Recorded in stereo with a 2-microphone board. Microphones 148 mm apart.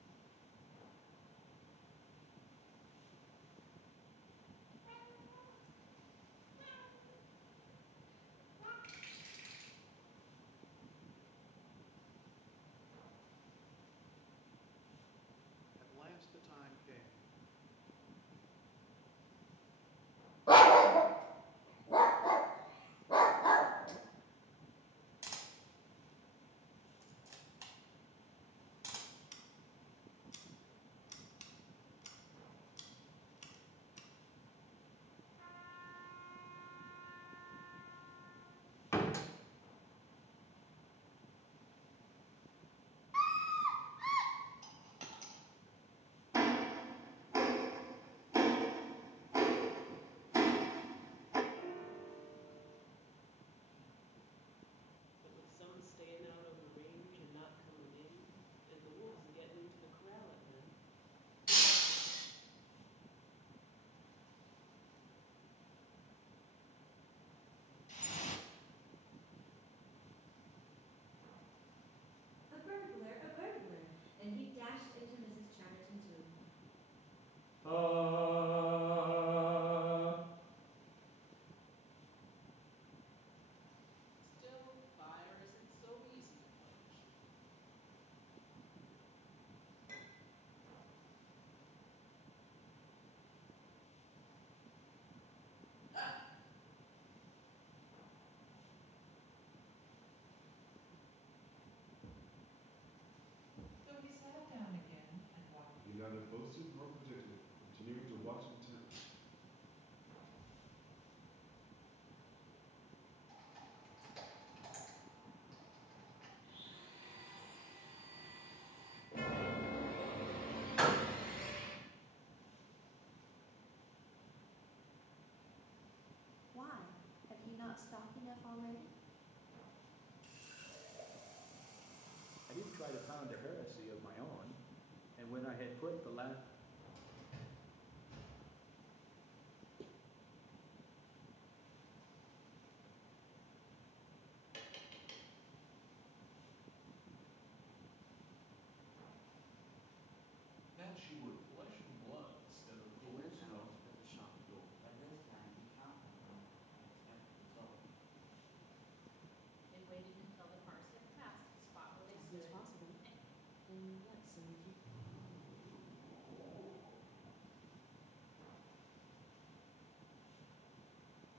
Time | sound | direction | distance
4.8 | a cat meowing | 55° left (ahead or behind) | 1.1 m
8.8 | a rattle | 80° right | 1.8 m
15.8 | a man speaking | 5° right (ahead or behind) | 0.9 m
20.5 | a dog barking | 30° left (ahead or behind) | 0.6 m
25.2 | a camera shutter | 20° right (ahead or behind) | 1.1 m
29.3 | scissors | 50° left (ahead or behind) | 0.8 m
35.4 | a trumpet | 60° left (ahead or behind) | 2.5 m
38.9 | a door slam | 20° left (ahead or behind) | 0.6 m
43.1 | a scream | 5° left (ahead or behind) | 1.2 m
44.6 | a dropped coin | 55° right (ahead or behind) | 1.1 m
46.3 | ticking | 20° right (ahead or behind) | 0.6 m
51.5 | a piano | 65° left (ahead or behind) | 3.5 m
55.2 | a woman speaking | 45° left (ahead or behind) | 1.0 m
61.5 | breaking glass | 80° left | 2.5 m
67.9 | dripping | 55° left (ahead or behind) | 0.5 m
72.5 | a woman speaking | 25° right (ahead or behind) | 3.5 m
77.7 | singing | 20° left (ahead or behind) | 2.5 m
84.2 | a woman speaking | 35° left (ahead or behind) | 1.4 m
89.9 | a clink | 60° right (ahead or behind) | 1.1 m
95.9 | a shout | 70° left (ahead or behind) | 4 m
102.0 | a thud | 85° left | 3 m
103.8 | a woman speaking | 45° right (ahead or behind) | 3.5 m
105.7 | a man speaking | 40° right (ahead or behind) | 3.5 m
108.9 | a camera shutter | 60° left (ahead or behind) | 3 m
110.2 | a child speaking | 45° left (ahead or behind) | 1.6 m
113.3 | typing on a keyboard | 5° right (ahead or behind) | 3.5 m
116.4 | a blender | 45° right (ahead or behind) | 2.5 m
119.1 | a chime | 75° left (ahead or behind) | 0.9 m
120.8 | a door slam | 5° left (ahead or behind) | 2.5 m
126.5 | a woman speaking | 20° left (ahead or behind) | 0.8 m
130.2 | a running tap | 60° right (ahead or behind) | 1.2 m
132.5 | a man speaking | 15° left (ahead or behind) | 0.8 m
136.4 | a cupboard door | 70° left (ahead or behind) | 3.5 m
139.8 | footsteps | 45° right (ahead or behind) | 0.6 m
144.5 | tapping | 55° left (ahead or behind) | 1.4 m
150.8 | a man speaking | 10° right (ahead or behind) | 2.5 m
153.0 | a man speaking | 5° left (ahead or behind) | 1.3 m
154.8 | a man speaking | 65° left (ahead or behind) | 3.5 m
159.7 | a woman speaking | 5° left (ahead or behind) | 2.0 m
162.1 | a woman speaking | 25° left (ahead or behind) | 1.1 m
164.8 | a splash | centre (ahead or behind) | 4 m